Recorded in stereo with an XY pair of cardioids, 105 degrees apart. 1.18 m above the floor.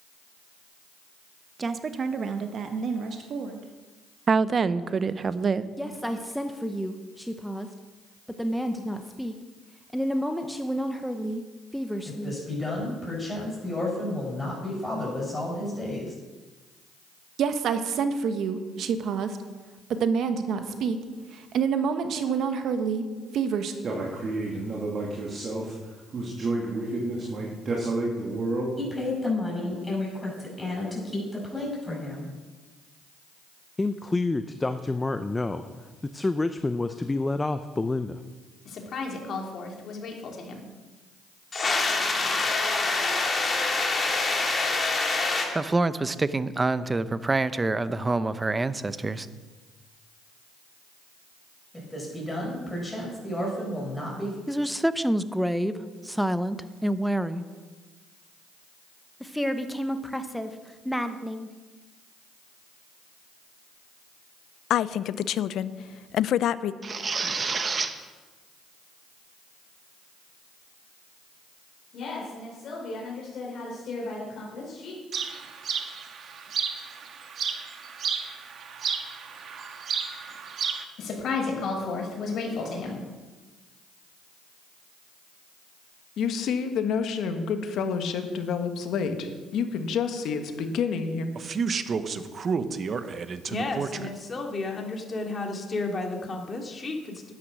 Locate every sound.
1.6 s a woman speaking: 25° right, 0.7 m; by 3.7 s 70° right, 1.6 m
4.3 s a woman speaking: 40° right, 0.6 m
5.8 s a woman speaking: straight ahead, 0.9 m
12.1 s a man speaking: 15° left, 7.5 m
17.4 s a woman speaking: 65° right, 1.3 m
23.8 s a man speaking: 40° right, 2.5 m
28.8 s a woman speaking: 10° left, 8 m
33.8 s a man speaking: 15° left, 0.5 m
38.6 s a woman speaking: 55° left, 3 m
41.5 s a scream: 25° left, 3.5 m
45.5 s a man speaking: 20° right, 0.6 m
51.7 s a man speaking: 10° left, 7 m
54.5 s a woman speaking: 5° right, 0.7 m
59.2 s a woman speaking: 5° left, 1.1 m
64.7 s a woman speaking: 70° left, 0.5 m
66.8 s tearing paper: 35° right, 0.9 m
71.9 s a woman speaking: 55° left, 4 m
75.1 s a bird: 55° right, 1.3 m
81.0 s a woman speaking: 60° left, 6 m
86.2 s a woman speaking: 70° left, 1.5 m
91.3 s a man speaking: 45° right, 1.0 m
93.5 s a woman speaking: 30° left, 2.5 m